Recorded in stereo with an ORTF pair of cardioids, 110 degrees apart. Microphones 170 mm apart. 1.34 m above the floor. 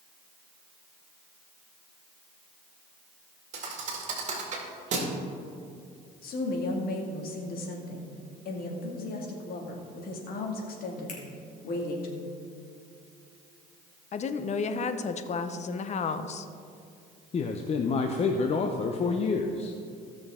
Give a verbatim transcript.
Soon the young maiden was seen descending, and the enthusiastic lover, with his arms extended, waiting to... I didn't know you had such glasses in the house. He has been my favorite author for years.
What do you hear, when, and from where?
3.5 s a thud: 45° right, 2.5 m
6.2 s a woman speaking: 60° left, 2 m
11.1 s a finger snap: 45° left, 3 m
14.1 s a woman speaking: 40° left, 0.8 m
17.3 s a man speaking: 40° left, 0.7 m